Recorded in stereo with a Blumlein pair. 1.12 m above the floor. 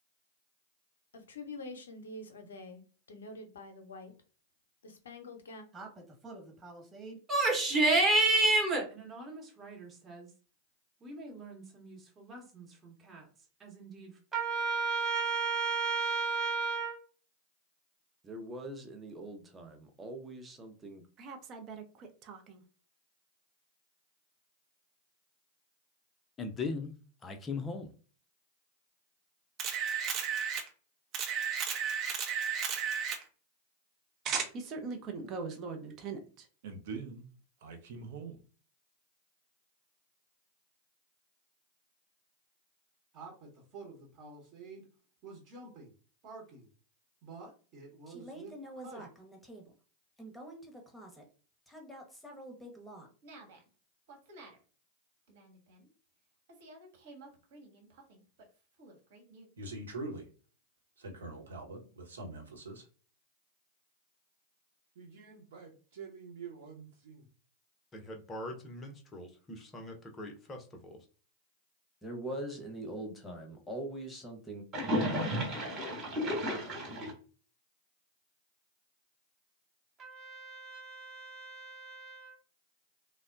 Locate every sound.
1.1 s a woman speaking: 65° left, 0.6 m
5.7 s a man speaking: 20° right, 1.3 m
7.3 s a shout: 20° right, 1.0 m
8.9 s a woman speaking: 20° right, 0.9 m
14.3 s a trumpet: 15° right, 1.3 m
18.2 s a man speaking: 15° right, 0.7 m
21.2 s a woman speaking: 35° right, 0.6 m
26.4 s a man speaking: 20° left, 0.5 m
29.6 s a camera shutter: 35° right, 0.6 m
34.5 s a woman speaking: 35° right, 0.5 m
36.6 s a man speaking: 55° right, 0.7 m
43.1 s a man speaking: 40° right, 1.0 m
48.1 s a woman speaking: 5° left, 0.9 m
53.2 s a woman speaking: 55° right, 1.2 m
59.6 s a man speaking: 70° right, 1.0 m
65.0 s a man speaking: 60° right, 0.9 m
67.9 s a man speaking: 20° left, 0.7 m
72.0 s a man speaking: 10° left, 0.9 m
74.7 s a splash: 30° right, 1.3 m
80.0 s a trumpet: 30° right, 0.9 m